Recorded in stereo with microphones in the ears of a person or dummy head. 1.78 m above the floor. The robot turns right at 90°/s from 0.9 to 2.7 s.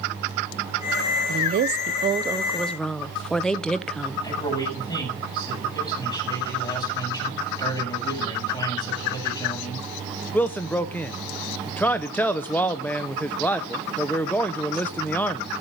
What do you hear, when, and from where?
1.3 s a woman speaking: 120° right, 0.7 m; by 4.2 s 10° left, 0.7 m
4.2 s a man speaking: 25° left (ahead or behind), 8 m
10.3 s a man speaking: 10° left (ahead or behind), 0.8 m